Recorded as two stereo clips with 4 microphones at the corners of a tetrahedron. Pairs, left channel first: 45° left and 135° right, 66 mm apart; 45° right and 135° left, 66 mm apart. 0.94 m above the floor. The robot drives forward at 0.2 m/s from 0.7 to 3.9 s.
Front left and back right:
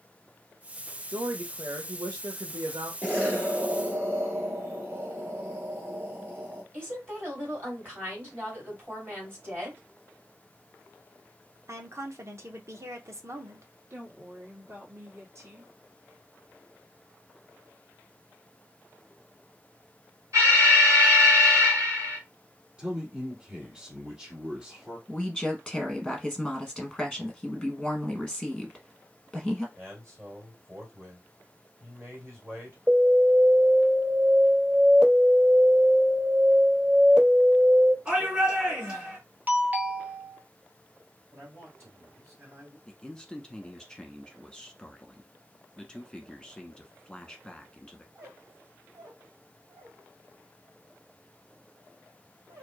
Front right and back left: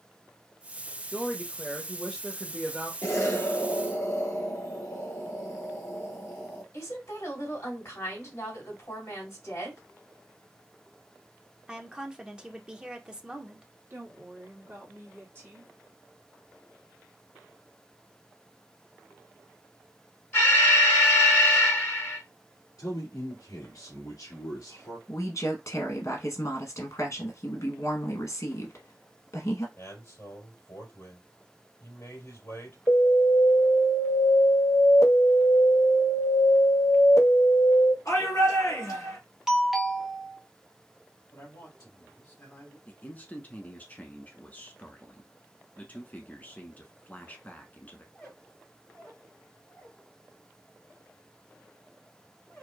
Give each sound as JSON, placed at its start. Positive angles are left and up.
{"t": 1.1, "sound": "a woman speaking", "azimuth_deg": -115, "distance_m": 0.6}
{"t": 3.0, "sound": "an explosion", "azimuth_deg": -80, "distance_m": 1.6}
{"t": 6.7, "sound": "a woman speaking", "azimuth_deg": -85, "distance_m": 3.0}
{"t": 11.7, "sound": "a woman speaking", "azimuth_deg": -150, "distance_m": 0.7}
{"t": 13.9, "sound": "a woman speaking", "azimuth_deg": -175, "distance_m": 1.5}
{"t": 20.3, "sound": "an alarm", "azimuth_deg": -100, "distance_m": 3.0}
{"t": 22.8, "sound": "a man speaking", "azimuth_deg": -65, "distance_m": 2.5}
{"t": 25.1, "sound": "a woman speaking", "azimuth_deg": -50, "distance_m": 0.9}
{"t": 29.8, "sound": "a man speaking", "azimuth_deg": -100, "distance_m": 3.0}
{"t": 32.9, "sound": "an alarm", "azimuth_deg": -65, "distance_m": 2.5}
{"t": 38.0, "sound": "a shout", "azimuth_deg": -70, "distance_m": 2.5}
{"t": 39.5, "sound": "a doorbell", "azimuth_deg": -150, "distance_m": 0.7}
{"t": 41.3, "sound": "a man speaking", "azimuth_deg": -85, "distance_m": 3.0}
{"t": 42.9, "sound": "a man speaking", "azimuth_deg": -25, "distance_m": 0.8}
{"t": 48.1, "sound": "a squeak", "azimuth_deg": -120, "distance_m": 2.0}